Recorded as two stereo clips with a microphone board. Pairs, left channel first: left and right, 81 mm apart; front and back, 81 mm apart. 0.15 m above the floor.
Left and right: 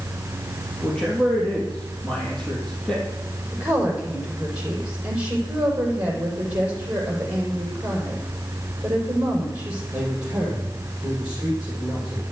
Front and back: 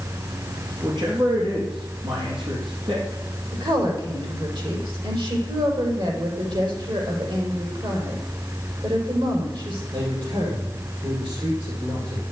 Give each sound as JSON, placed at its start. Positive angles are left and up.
{"t": 0.8, "sound": "a man speaking", "azimuth_deg": 170, "distance_m": 4.5}
{"t": 3.5, "sound": "a woman speaking", "azimuth_deg": -160, "distance_m": 5.5}
{"t": 9.9, "sound": "a man speaking", "azimuth_deg": -165, "distance_m": 6.0}